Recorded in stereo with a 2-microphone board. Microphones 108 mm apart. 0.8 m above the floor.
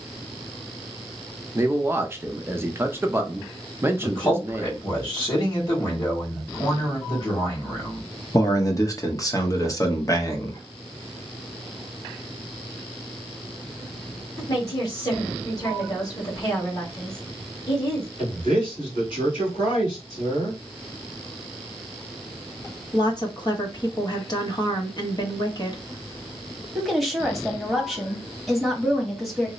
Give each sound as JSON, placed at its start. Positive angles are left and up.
{"t": 1.6, "sound": "a man speaking", "side_deg": -20, "distance_m": 0.6}
{"t": 4.0, "sound": "a man speaking", "side_deg": 40, "distance_m": 2.5}
{"t": 8.3, "sound": "a man speaking", "side_deg": 35, "distance_m": 0.8}
{"t": 14.4, "sound": "a woman speaking", "side_deg": 35, "distance_m": 1.8}
{"t": 18.2, "sound": "a man speaking", "side_deg": 50, "distance_m": 2.5}
{"t": 22.9, "sound": "a woman speaking", "side_deg": 40, "distance_m": 0.9}
{"t": 26.8, "sound": "a woman speaking", "side_deg": 0, "distance_m": 1.2}